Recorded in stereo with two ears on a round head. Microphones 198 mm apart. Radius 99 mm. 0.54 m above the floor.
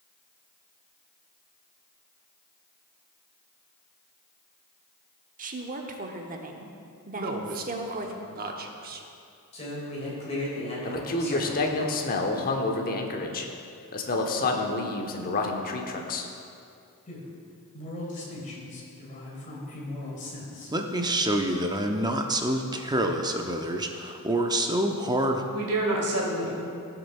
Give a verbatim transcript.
She worked for her living. Then no, still for the... Not yours. Soon we had cleared the end. A peculiar stagnant smell hung over the anchorage. A smell of sodden leaves and rotting tree trunks. Here, moral distinctions derive from a moral sense. Let me show you that I am not so careless of others, or so hard... We dare not settle them.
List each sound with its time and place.
5.4 s a woman speaking: 35° right (ahead or behind), 1.0 m
7.1 s a man speaking: 40° right (ahead or behind), 0.9 m
9.5 s a man speaking: 30° left (ahead or behind), 3 m
10.8 s a man speaking: 40° left (ahead or behind), 1.1 m
17.1 s a man speaking: 35° left (ahead or behind), 2.5 m
20.7 s a man speaking: 20° right (ahead or behind), 0.6 m
25.5 s a woman speaking: 70° right (ahead or behind), 2 m